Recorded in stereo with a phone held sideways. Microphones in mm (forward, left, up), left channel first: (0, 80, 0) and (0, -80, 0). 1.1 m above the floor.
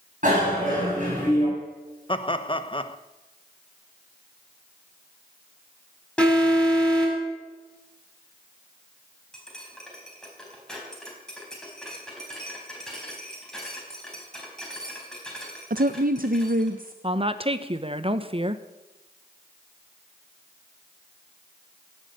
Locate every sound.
0.2 s a bicycle bell: 55° right (ahead or behind), 8 m; by 1.5 s 50° right (ahead or behind), 8.5 m
2.1 s laughter: 35° left (ahead or behind), 1.0 m
6.2 s an alarm: 5° left (ahead or behind), 6 m
9.3 s cutlery clinking: 5° left (ahead or behind), 4 m
15.7 s a woman speaking: 60° right (ahead or behind), 0.5 m
17.0 s a woman speaking: 35° right (ahead or behind), 0.9 m